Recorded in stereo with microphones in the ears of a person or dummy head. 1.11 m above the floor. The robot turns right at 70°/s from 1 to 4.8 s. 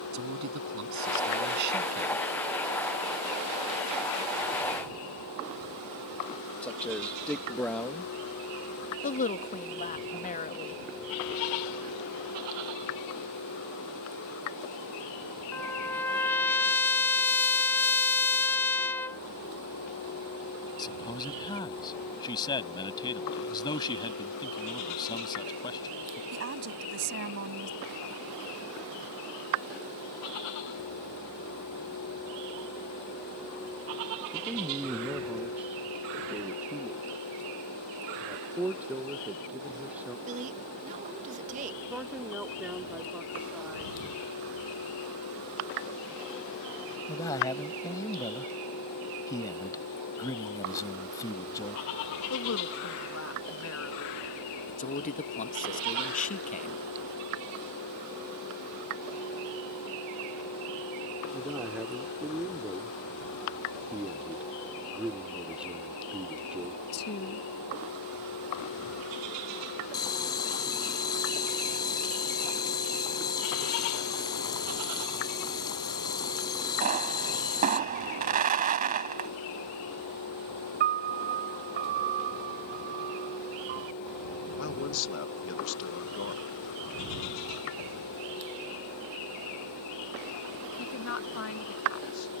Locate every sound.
0.1 s a man speaking: 100° right; by 2.3 s 10° right
6.6 s a man speaking: 10° left (ahead or behind)
9.0 s a woman speaking: 40° left (ahead or behind)
15.5 s a trumpet: 15° left (ahead or behind)
20.8 s a man speaking: 30° left (ahead or behind)
26.3 s a woman speaking: 70° right (ahead or behind)
34.3 s a man speaking: 5° right (ahead or behind)
40.3 s a woman speaking: 40° right (ahead or behind)
41.9 s a woman speaking: 10° right (ahead or behind)
47.1 s a man speaking: 25° left (ahead or behind)
52.3 s a woman speaking: 80° left
54.8 s a man speaking: 35° left (ahead or behind)
61.3 s a man speaking: 10° right (ahead or behind)
66.9 s a woman speaking: 50° left (ahead or behind)
69.9 s boiling: 30° left (ahead or behind)
76.8 s a pop: 50° right (ahead or behind)
80.8 s a piano: 50° right (ahead or behind)
84.5 s a man speaking: 75° left (ahead or behind)
90.8 s a woman speaking: 75° left (ahead or behind)